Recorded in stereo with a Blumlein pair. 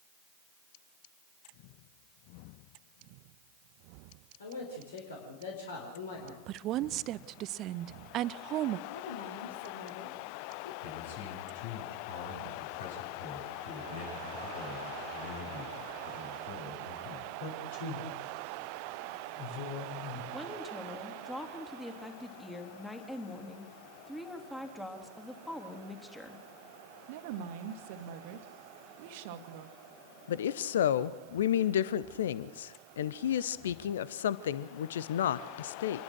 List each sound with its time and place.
4.4 s a man speaking: 65° left, 4.5 m
6.5 s a woman speaking: 35° right, 0.8 m
8.9 s a woman speaking: 60° left, 5 m
10.8 s a man speaking: 65° left, 9.5 m
17.4 s a man speaking: 50° left, 6.5 m
20.3 s a woman speaking: 5° left, 3 m
27.1 s a woman speaking: 50° right, 2.0 m
30.3 s a woman speaking: 60° left, 1.0 m